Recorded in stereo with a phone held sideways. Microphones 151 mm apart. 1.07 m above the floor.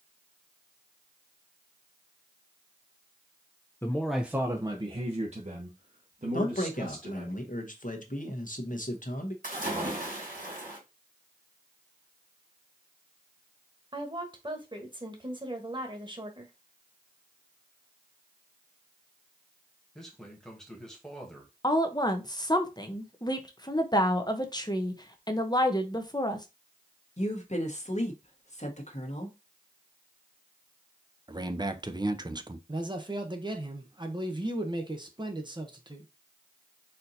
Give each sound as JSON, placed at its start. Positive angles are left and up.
{"t": 3.8, "sound": "a man speaking", "side_deg": 15, "distance_m": 0.6}
{"t": 6.3, "sound": "a man speaking", "side_deg": 60, "distance_m": 1.0}
{"t": 9.4, "sound": "a splash", "side_deg": -65, "distance_m": 2.5}
{"t": 13.9, "sound": "a woman speaking", "side_deg": -30, "distance_m": 1.2}
{"t": 19.9, "sound": "a man speaking", "side_deg": 5, "distance_m": 1.5}
{"t": 21.6, "sound": "a woman speaking", "side_deg": 30, "distance_m": 0.8}
{"t": 27.2, "sound": "a woman speaking", "side_deg": 50, "distance_m": 1.3}
{"t": 31.3, "sound": "a man speaking", "side_deg": -30, "distance_m": 0.5}
{"t": 32.7, "sound": "a man speaking", "side_deg": -30, "distance_m": 0.9}